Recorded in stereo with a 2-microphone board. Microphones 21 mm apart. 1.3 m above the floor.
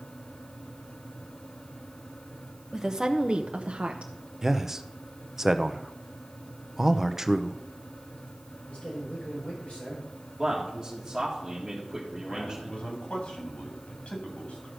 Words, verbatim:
With a sudden leap of the heart. Yes, said Otto. All are true. It's getting weaker and weaker, sir. Blount whistled softly and made a quick rearrangement. It was unquestionably a typical scar.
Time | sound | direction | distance
2.7 | a woman speaking | 20° right (ahead or behind) | 1.0 m
4.4 | a man speaking | 15° right (ahead or behind) | 0.7 m
8.7 | a man speaking | 80° left | 5 m
10.4 | a man speaking | 10° right (ahead or behind) | 1.9 m
12.3 | a man speaking | 60° left (ahead or behind) | 3 m